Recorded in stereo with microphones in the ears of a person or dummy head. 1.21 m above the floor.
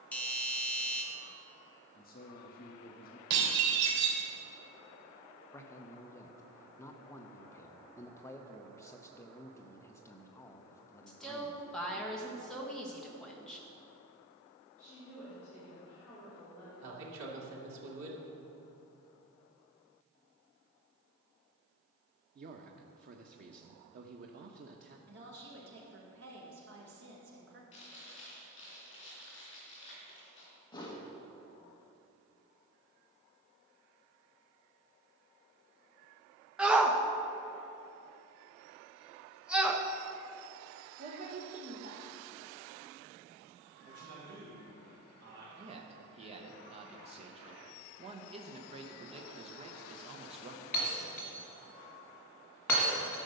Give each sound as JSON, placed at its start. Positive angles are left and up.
{"t": 0.1, "sound": "a doorbell", "side_deg": 5, "distance_m": 0.9}
{"t": 1.9, "sound": "a man speaking", "side_deg": 40, "distance_m": 0.7}
{"t": 3.3, "sound": "dishes clattering", "side_deg": -65, "distance_m": 3.0}
{"t": 5.5, "sound": "a man speaking", "side_deg": 15, "distance_m": 0.7}
{"t": 11.1, "sound": "a woman speaking", "side_deg": 5, "distance_m": 1.4}
{"t": 14.8, "sound": "a woman speaking", "side_deg": 10, "distance_m": 2.5}
{"t": 16.8, "sound": "a man speaking", "side_deg": -75, "distance_m": 2.0}
{"t": 22.4, "sound": "a man speaking", "side_deg": -50, "distance_m": 0.7}
{"t": 25.1, "sound": "a woman speaking", "side_deg": -60, "distance_m": 2.5}
{"t": 27.7, "sound": "chewing", "side_deg": 35, "distance_m": 2.5}
{"t": 30.7, "sound": "a whoosh", "side_deg": 25, "distance_m": 1.3}
{"t": 36.6, "sound": "a shout", "side_deg": -5, "distance_m": 0.9}
{"t": 41.0, "sound": "a woman speaking", "side_deg": -40, "distance_m": 0.8}
{"t": 43.9, "sound": "a man speaking", "side_deg": -50, "distance_m": 2.0}
{"t": 45.6, "sound": "a man speaking", "side_deg": -30, "distance_m": 0.8}
{"t": 50.7, "sound": "breaking glass", "side_deg": 15, "distance_m": 1.9}